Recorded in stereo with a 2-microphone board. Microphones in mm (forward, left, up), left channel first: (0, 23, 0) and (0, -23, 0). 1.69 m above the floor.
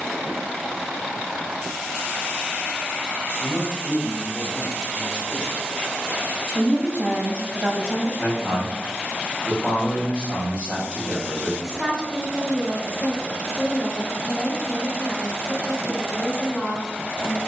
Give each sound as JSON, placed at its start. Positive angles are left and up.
{"t": 3.4, "sound": "a man speaking", "side_deg": 90, "distance_m": 1.4}
{"t": 6.5, "sound": "a woman speaking", "side_deg": -35, "distance_m": 0.6}
{"t": 8.2, "sound": "a man speaking", "side_deg": -15, "distance_m": 1.3}
{"t": 11.6, "sound": "a woman speaking", "side_deg": -10, "distance_m": 1.2}